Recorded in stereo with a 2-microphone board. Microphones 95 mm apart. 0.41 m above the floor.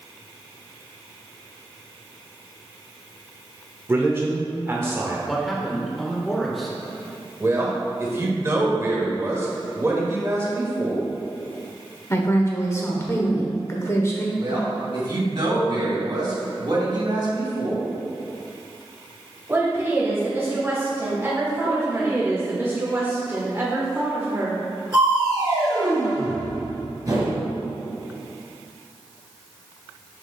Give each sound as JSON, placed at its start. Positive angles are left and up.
{"t": 3.9, "sound": "a man speaking", "side_deg": -25, "distance_m": 0.9}
{"t": 5.3, "sound": "a man speaking", "side_deg": 0, "distance_m": 1.0}
{"t": 7.4, "sound": "a man speaking", "side_deg": -30, "distance_m": 1.5}
{"t": 12.1, "sound": "a woman speaking", "side_deg": 30, "distance_m": 1.0}
{"t": 14.4, "sound": "a man speaking", "side_deg": -55, "distance_m": 2.5}
{"t": 19.5, "sound": "a woman speaking", "side_deg": -25, "distance_m": 2.0}
{"t": 21.6, "sound": "a woman speaking", "side_deg": -25, "distance_m": 1.0}
{"t": 24.9, "sound": "crushing", "side_deg": -40, "distance_m": 2.0}